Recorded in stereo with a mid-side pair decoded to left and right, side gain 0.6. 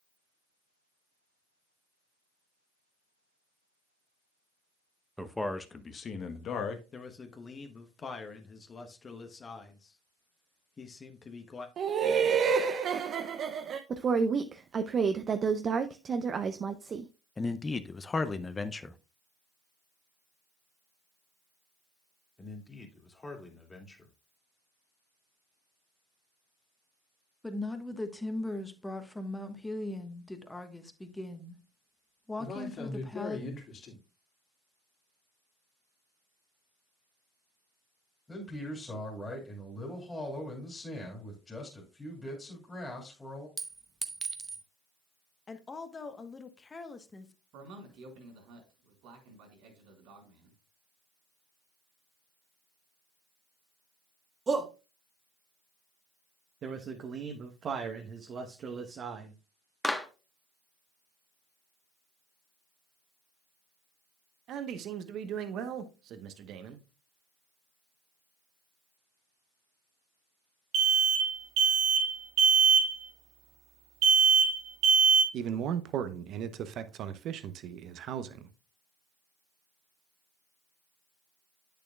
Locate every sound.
5.2 s a man speaking: 5° right, 0.9 m; by 6.8 s 55° left, 1.4 m
6.9 s a man speaking: 30° left, 1.0 m
11.8 s laughter: 50° right, 0.6 m
13.9 s a woman speaking: 35° right, 0.6 m
17.4 s a man speaking: 20° left, 0.5 m
22.4 s a man speaking: 20° left, 2.5 m
27.4 s a woman speaking: 10° left, 1.2 m
32.4 s a man speaking: 50° left, 2.5 m
38.3 s a man speaking: 10° left, 2.5 m
43.6 s a clink: 25° right, 0.7 m
45.5 s a woman speaking: 25° left, 1.1 m
47.5 s a man speaking: 70° right, 3.5 m
54.5 s a shout: 30° right, 1.6 m
56.6 s a man speaking: 45° right, 1.0 m
59.8 s a clap: 10° left, 1.2 m
64.5 s a man speaking: 60° right, 1.1 m
70.7 s an alarm: 65° right, 1.7 m
75.3 s a man speaking: 60° right, 0.8 m